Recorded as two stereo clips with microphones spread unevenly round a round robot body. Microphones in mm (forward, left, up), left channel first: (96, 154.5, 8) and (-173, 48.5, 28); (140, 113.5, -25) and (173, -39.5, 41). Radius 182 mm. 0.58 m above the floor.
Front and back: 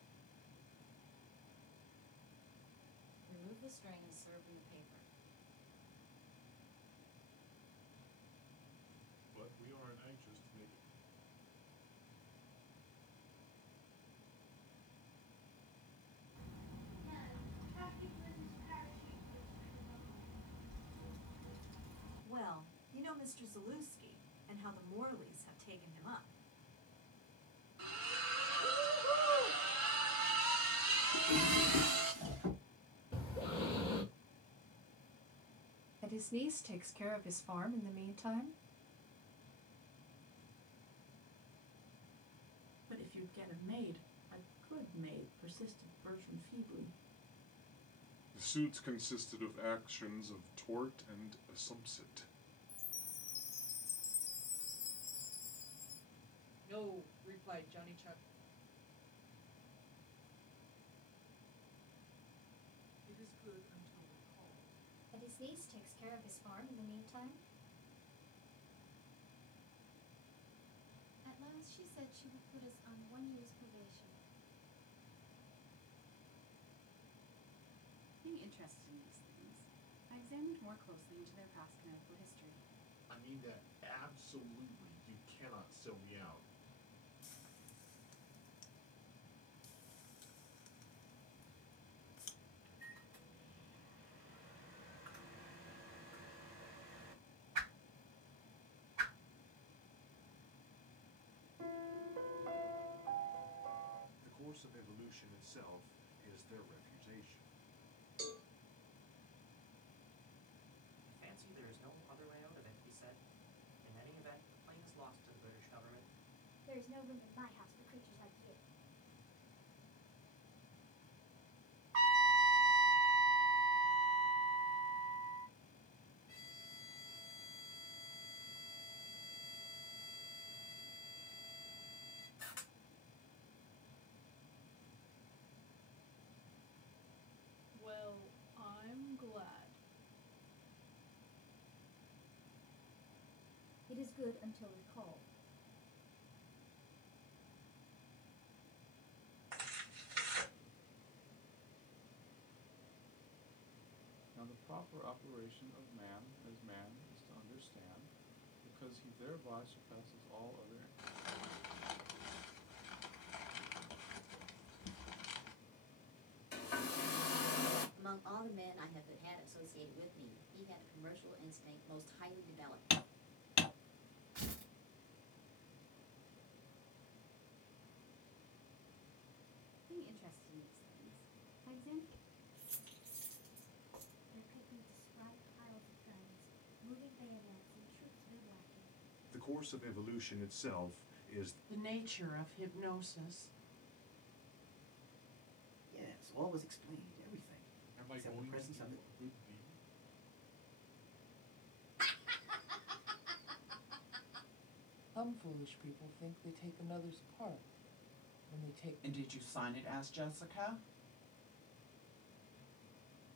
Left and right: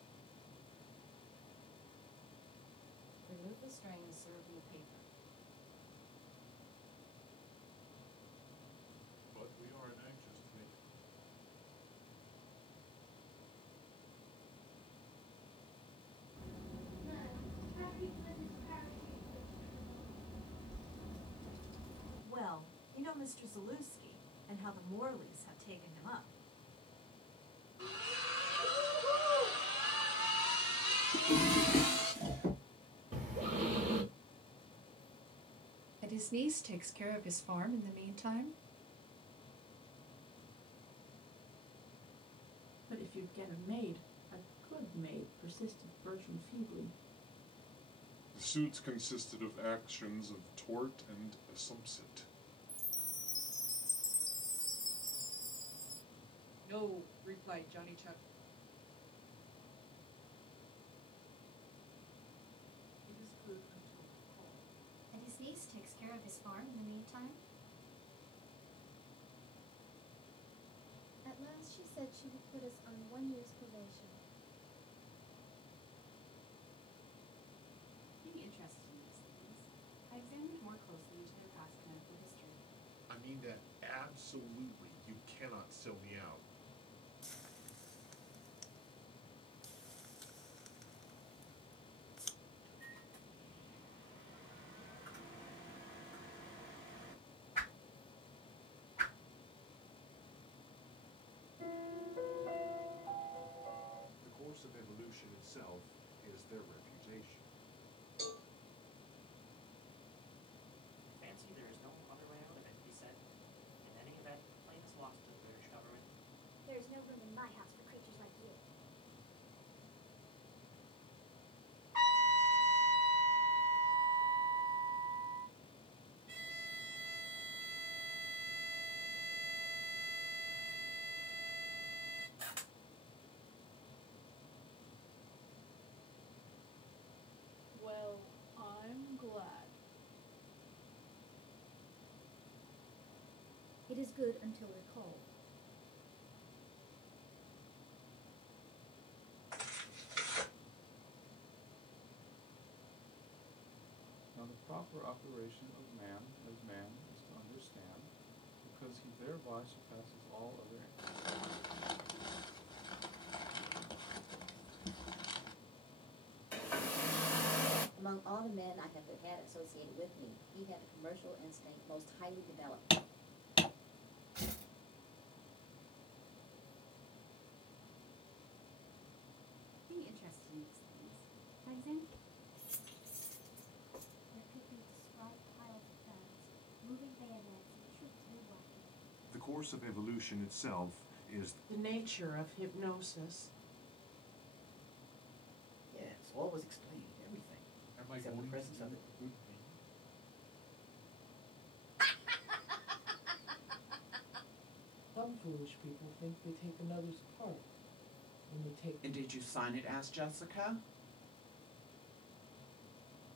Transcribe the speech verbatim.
Remove the string and serve in the paper. But we aren't anxious to make it. Well, you know Mister Zalewski and how the Morleys have taken him up. And his niece takes care of his farm in the meantime? But if you get a maid, a good maid, persisted Bertram feebly. The suits consisted of actions of tort and assumpsit. No, replied Johnny Chuck. It is good until the call. And his niece takes care of his farm in the meantime? At last she said she would put us on one year's probation. Being interested in these things, I examined more closely into their past medical history. I mean that absolutely you cannot sell me out. The course of evolution itself is their refutation. Fancy there is no other way out of it, he said. In any event, the plane is lost to the British government. There is no room in my house for creatures like you. Well, I'm glad. It is good until recalled. Now the proper operation of man as man is to understand, because he thereby surpasses all other entities. Among all the men I have had associated with me, he had a commercial instinct most highly developed. Being interested in these things, for example, there could be described piles of guns, moving bayonets, and troops woodworking. The course of evolution itself is the nature of hypnosis. Yes, all was explained, everything. Am I except the presence of the big thing. Some foolish people think they take another's part. When they take. And did you sign it? Asked Jessica.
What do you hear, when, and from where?
3.3 s a woman speaking: 115° right, 1.8 m; by 5.1 s 150° right, 2.0 m
9.3 s a man speaking: 120° right, 2.5 m
16.4 s a child speaking: 135° right, 1.4 m
22.2 s a woman speaking: 120° right, 1.8 m
27.8 s a splash: 165° right, 1.3 m
31.1 s a drawer: 110° right, 1.9 m
33.1 s breathing: 30° right, 1.4 m
36.0 s a woman speaking: 70° right, 0.6 m
42.9 s a woman speaking: 160° right, 2 m
48.3 s a man speaking: 95° left, 0.6 m
52.7 s a chime: 20° left, 0.8 m
56.7 s a woman speaking: 85° right, 1.0 m
63.1 s a woman speaking: 120° right, 2.5 m
65.1 s a woman speaking: 80° right, 1.4 m
71.2 s a woman speaking: 135° right, 1.7 m
78.2 s a woman speaking: 165° left, 1.2 m
83.1 s a man speaking: 55° right, 1.0 m
87.2 s frying: 5° left, 0.7 m
91.3 s a microwave: 105° right, 1.7 m
97.5 s a whoosh: 165° right, 1.4 m
101.6 s a piano: 155° right, 1.0 m
104.2 s a man speaking: 170° right, 1.6 m
108.2 s a cowbell: 170° right, 1.6 m
111.1 s a man speaking: 155° right, 2.0 m
116.7 s a woman speaking: straight ahead, 1.2 m
121.9 s a trumpet: 145° right, 2.0 m
126.3 s a violin: 55° right, 0.6 m
132.4 s a camera shutter: 10° right, 1.3 m
137.7 s a woman speaking: 115° right, 0.6 m
143.9 s a woman speaking: 35° right, 0.6 m
149.5 s tearing paper: 135° right, 1.5 m
154.3 s a man speaking: 105° right, 0.6 m
161.0 s crumpling: 35° left, 0.8 m
166.5 s a hair dryer: 50° left, 0.9 m
168.0 s a woman speaking: 135° right, 1.7 m
172.9 s hammering: 45° left, 0.8 m
174.3 s tearing paper: 110° right, 0.9 m
179.9 s a woman speaking: 75° right, 0.7 m
182.1 s keys jangling: 130° right, 1.1 m
184.3 s a woman speaking: 155° right, 2.5 m
189.3 s a man speaking: 50° left, 1.0 m
191.7 s a woman speaking: 95° right, 1.6 m
195.9 s a man speaking: 150° right, 1.4 m
198.0 s a man speaking: 160° left, 1.0 m
202.0 s laughter: 105° right, 1.5 m
205.2 s a woman speaking: 90° left, 1.0 m
209.0 s a woman speaking: 50° right, 1.4 m